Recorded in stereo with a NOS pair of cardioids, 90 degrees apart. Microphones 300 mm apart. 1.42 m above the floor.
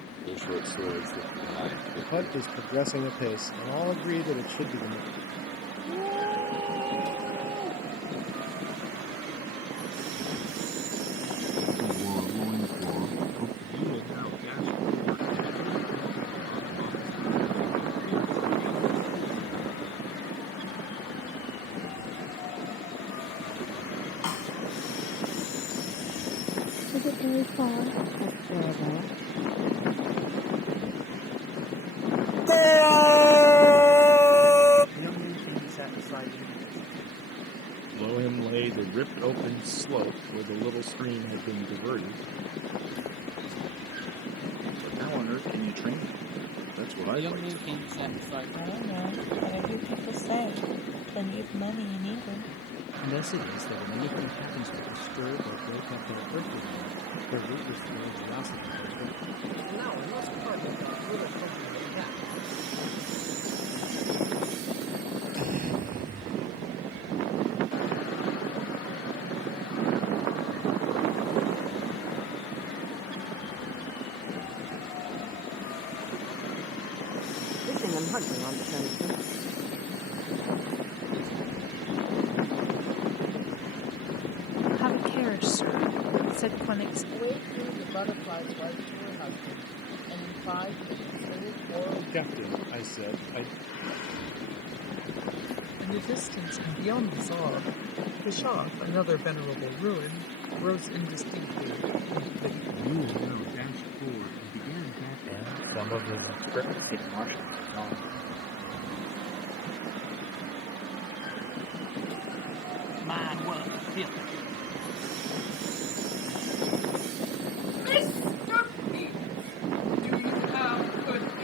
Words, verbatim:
in short swords that combine. The hunt is progressing apace, and all agree that it should be the move. Is it very far? Asked Arabella. The young King sat beside him. Below him lay the ripped open slope where the little stream had been diverted. How on earth can you train it? That's what I like. The young King sat beside him. I don't know. Whatever people say. Plenty of money in England. Thus it is that when anything happens to disturb or break up their earthly life, their rootless religiosity will break. Now, we must part with our further culture of cat. Fishing and hunting on the Thames. Said Quinix. Away through the butterflies right to her husband, and in five minutes, or Captain, I said, I... In the distance, beyond the Tsar, the shop, another venerable ruin, rose indistinctly into the Mule now dashed forward and began back and some of the perfect Martians were gone. Mine was filthy.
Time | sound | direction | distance
0.3 | a man speaking | 20° left | ?
2.0 | a man speaking | 30° left | ?
5.8 | a scream | 20° right | ?
11.8 | a man speaking | 20° right | ?
13.6 | a man speaking | 40° left | ?
24.2 | a snare drum | 65° left | ?
26.9 | a woman speaking | 25° left | ?
32.5 | a shout | 10° left | ?
35.0 | a man speaking | 10° left | ?
38.0 | a man speaking | 55° right | ?
44.8 | a man speaking | 60° right | ?
47.1 | a man speaking | 20° right | ?
48.5 | a woman speaking | 20° left | ?
53.0 | a man speaking | 70° left | ?
59.7 | a man speaking | 65° right | ?
65.4 | an explosion | 30° right | ?
77.7 | a woman speaking | 10° right | ?
84.8 | a woman speaking | 55° left | ?
87.1 | a woman speaking | 15° left | ?
92.1 | a man speaking | 25° left | ?
93.6 | a whoosh | 60° left | ?
95.8 | a woman speaking | 65° left | ?
102.7 | a man speaking | 35° left | ?
105.3 | a man speaking | 5° left | ?
106.7 | a man speaking | 5° right | ?
113.0 | a woman speaking | 5° left | ?
117.7 | a shout | 65° left | ?